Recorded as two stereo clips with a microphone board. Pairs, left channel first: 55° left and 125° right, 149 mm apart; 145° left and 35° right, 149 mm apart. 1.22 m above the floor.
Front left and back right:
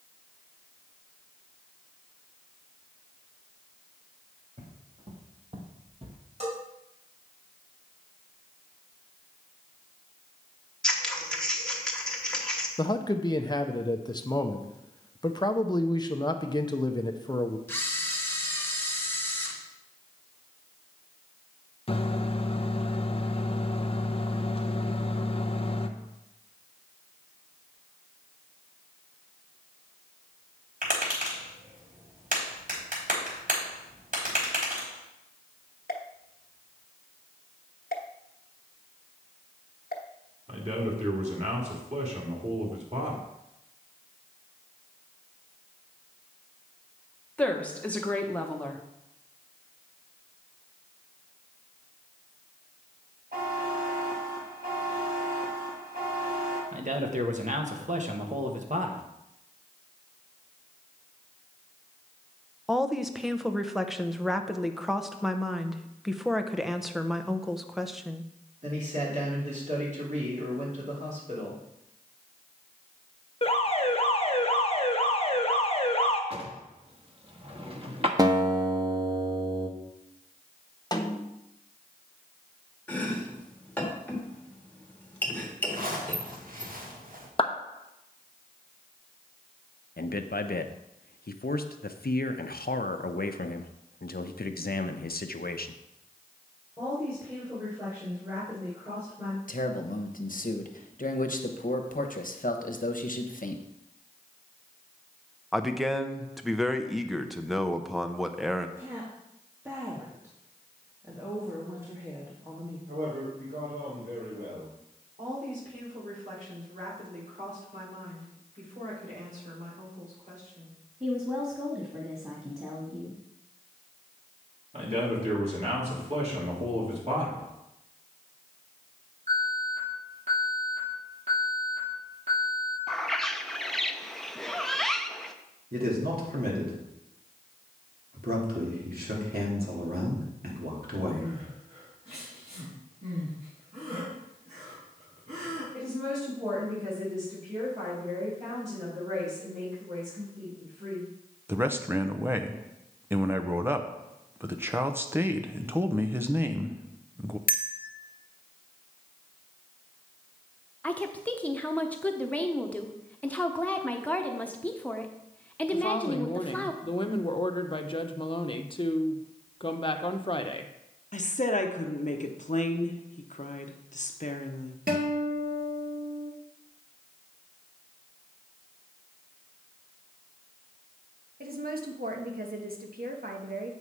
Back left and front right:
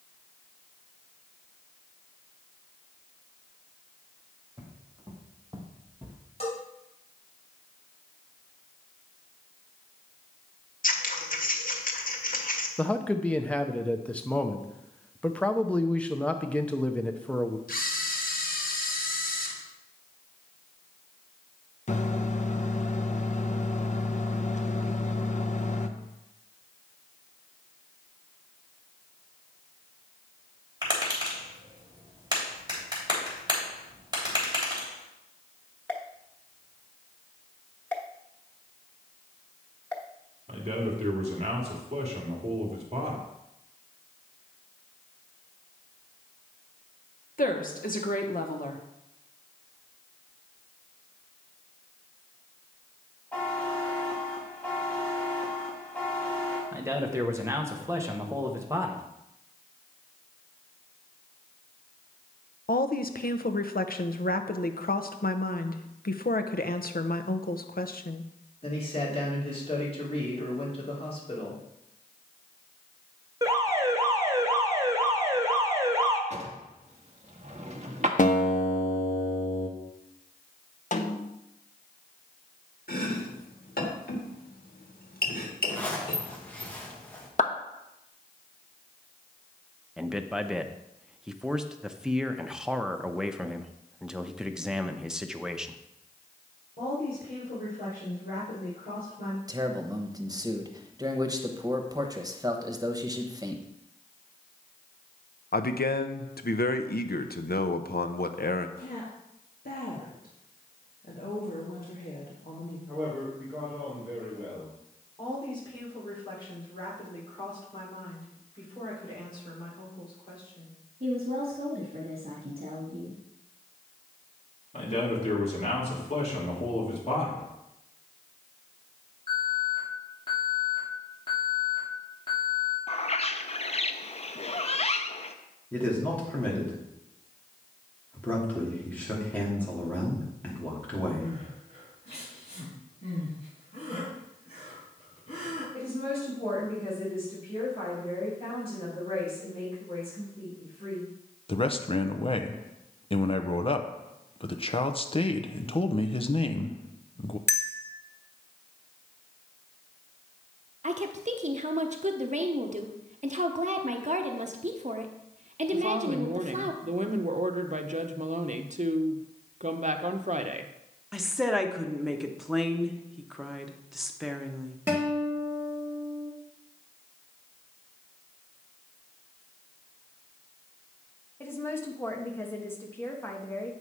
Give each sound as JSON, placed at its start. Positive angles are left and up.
{"t": 4.6, "sound": "footsteps", "azimuth_deg": -100, "distance_m": 3.0}
{"t": 6.4, "sound": "a bell", "azimuth_deg": -165, "distance_m": 3.5}
{"t": 10.8, "sound": "scissors", "azimuth_deg": 140, "distance_m": 1.1}
{"t": 12.8, "sound": "a man speaking", "azimuth_deg": 70, "distance_m": 0.6}
{"t": 17.7, "sound": "a camera shutter", "azimuth_deg": 130, "distance_m": 1.1}
{"t": 21.9, "sound": "a microwave", "azimuth_deg": 105, "distance_m": 0.6}
{"t": 30.8, "sound": "tapping", "azimuth_deg": -95, "distance_m": 3.5}
{"t": 35.9, "sound": "a pop", "azimuth_deg": 65, "distance_m": 1.2}
{"t": 40.5, "sound": "a man speaking", "azimuth_deg": -80, "distance_m": 2.5}
{"t": 47.4, "sound": "a woman speaking", "azimuth_deg": 135, "distance_m": 1.2}
{"t": 53.3, "sound": "a buzzer", "azimuth_deg": -135, "distance_m": 2.5}
{"t": 56.7, "sound": "a man speaking", "azimuth_deg": -105, "distance_m": 1.1}
{"t": 62.7, "sound": "a woman speaking", "azimuth_deg": 150, "distance_m": 0.7}
{"t": 68.6, "sound": "a man speaking", "azimuth_deg": -165, "distance_m": 3.0}
{"t": 73.4, "sound": "an alarm", "azimuth_deg": 25, "distance_m": 1.0}
{"t": 76.3, "sound": "a drawer", "azimuth_deg": -75, "distance_m": 1.1}
{"t": 78.2, "sound": "a guitar", "azimuth_deg": 175, "distance_m": 0.9}
{"t": 80.9, "sound": "a snare drum", "azimuth_deg": 115, "distance_m": 0.8}
{"t": 82.9, "sound": "chopping", "azimuth_deg": 135, "distance_m": 1.5}
{"t": 85.7, "sound": "a zipper", "azimuth_deg": -135, "distance_m": 1.6}
{"t": 87.4, "sound": "a clap", "azimuth_deg": 110, "distance_m": 0.8}
{"t": 90.0, "sound": "a man speaking", "azimuth_deg": 50, "distance_m": 0.6}
{"t": 96.8, "sound": "a woman speaking", "azimuth_deg": 165, "distance_m": 3.5}
{"t": 99.5, "sound": "a man speaking", "azimuth_deg": 30, "distance_m": 1.0}
{"t": 105.5, "sound": "a man speaking", "azimuth_deg": 145, "distance_m": 0.7}
{"t": 108.8, "sound": "a woman speaking", "azimuth_deg": 160, "distance_m": 1.7}
{"t": 112.9, "sound": "a man speaking", "azimuth_deg": -120, "distance_m": 3.5}
{"t": 115.2, "sound": "a woman speaking", "azimuth_deg": -155, "distance_m": 4.0}
{"t": 121.0, "sound": "a woman speaking", "azimuth_deg": -50, "distance_m": 1.6}
{"t": 124.7, "sound": "a man speaking", "azimuth_deg": -165, "distance_m": 3.0}
{"t": 129.3, "sound": "an alarm", "azimuth_deg": -160, "distance_m": 4.0}
{"t": 132.9, "sound": "a bird", "azimuth_deg": 140, "distance_m": 0.5}
{"t": 135.7, "sound": "a man speaking", "azimuth_deg": -135, "distance_m": 2.5}
{"t": 141.2, "sound": "crying", "azimuth_deg": -165, "distance_m": 5.0}
{"t": 145.7, "sound": "a woman speaking", "azimuth_deg": -160, "distance_m": 5.0}
{"t": 151.5, "sound": "a man speaking", "azimuth_deg": 170, "distance_m": 0.7}
{"t": 157.5, "sound": "a bell", "azimuth_deg": 70, "distance_m": 1.0}
{"t": 160.8, "sound": "a woman speaking", "azimuth_deg": -20, "distance_m": 0.8}
{"t": 165.7, "sound": "a woman speaking", "azimuth_deg": 0, "distance_m": 0.7}
{"t": 171.1, "sound": "a woman speaking", "azimuth_deg": 55, "distance_m": 0.9}
{"t": 174.9, "sound": "a guitar", "azimuth_deg": -110, "distance_m": 1.8}
{"t": 181.4, "sound": "a woman speaking", "azimuth_deg": -140, "distance_m": 1.1}